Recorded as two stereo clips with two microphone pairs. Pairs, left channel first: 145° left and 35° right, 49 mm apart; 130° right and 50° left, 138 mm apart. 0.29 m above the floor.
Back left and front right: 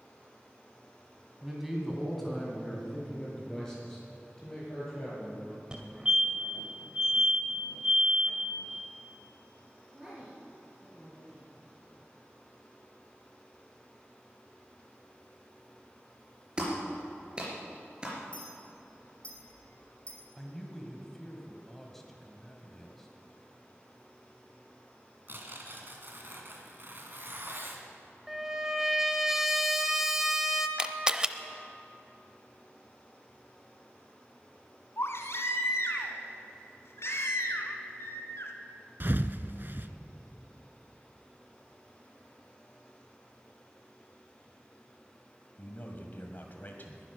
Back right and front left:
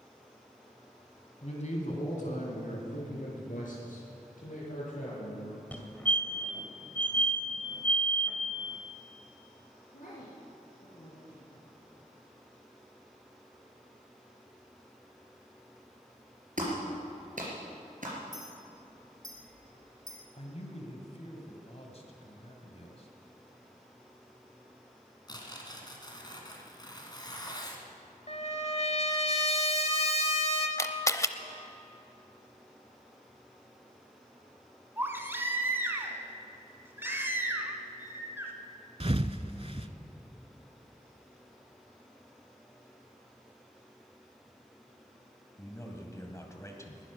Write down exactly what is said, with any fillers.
We need the whole time we are flipping at devices to make our travel work. I knew we would fear for odds to come back against. You know you dare not write to me.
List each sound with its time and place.
1.4 s a man speaking: 120° right, 2 m; by 5.6 s 145° right, 8 m
5.7 s a fire alarm: 75° right, 2 m
9.9 s a woman speaking: 115° right, 4.5 m
16.6 s a clap: 35° left, 4 m
18.3 s a clink: 75° left, 6 m
20.4 s a man speaking: 135° right, 2.0 m
25.3 s tearing paper: 75° right, 2.5 m
28.3 s a trumpet: 115° right, 1.3 m
30.8 s a camera shutter: 90° right, 0.5 m
35.0 s a baby crying: 125° left, 1.5 m
39.0 s a thud: 5° left, 0.6 m
45.6 s a man speaking: 170° left, 1.8 m